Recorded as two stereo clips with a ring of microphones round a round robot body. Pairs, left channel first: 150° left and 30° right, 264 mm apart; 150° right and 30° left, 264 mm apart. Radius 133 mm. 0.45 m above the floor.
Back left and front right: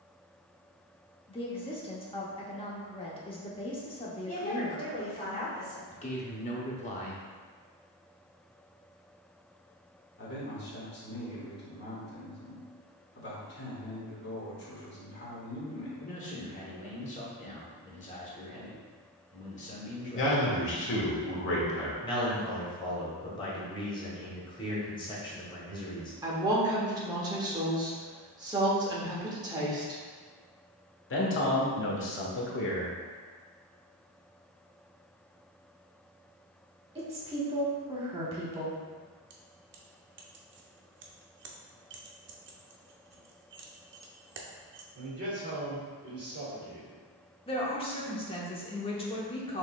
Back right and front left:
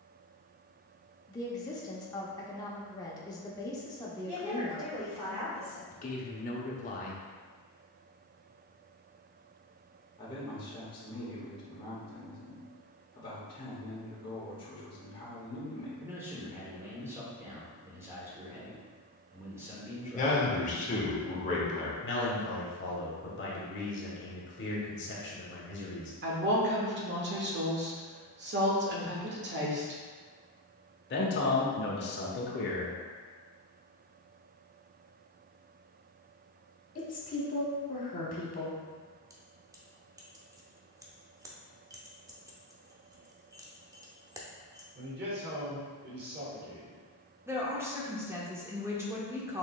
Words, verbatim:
The existence of economic rent is the basis of the He'd never agreement. do what he thought Albus said. Gave him no reply. I bet my shafts immediately to the mountains, and about ten in the gorge, which was entirely new to me. No sooner had he lain himself down than his eyes grew heavy, and when the sunbeams The rose, islanders, too, were great tyrants. Melancholy followed, but by degrees there came a clear conception of my miseries. Add one cup of tomato sauce, salt and pepper to taste. Then Tom noticed something queer. Its people were her people. When he gets home, it is suffocating. There are circumstances in which what we call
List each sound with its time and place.
1.3 s a woman speaking: 165° left, 0.8 m
4.3 s a woman speaking: 100° left, 1.5 m
5.9 s a man speaking: 175° right, 0.8 m
10.2 s a man speaking: 145° left, 1.7 m
16.0 s a man speaking: 105° left, 1.3 m
20.1 s a man speaking: 160° left, 1.2 m
22.0 s a man speaking: 145° right, 1.4 m
26.2 s a woman speaking: 35° left, 1.1 m
31.1 s a man speaking: 175° left, 1.1 m
37.0 s a woman speaking: 100° right, 1.0 m
39.3 s keys jangling: 40° right, 0.7 m
45.0 s a man speaking: straight ahead, 1.8 m
47.5 s a woman speaking: 100° left, 0.9 m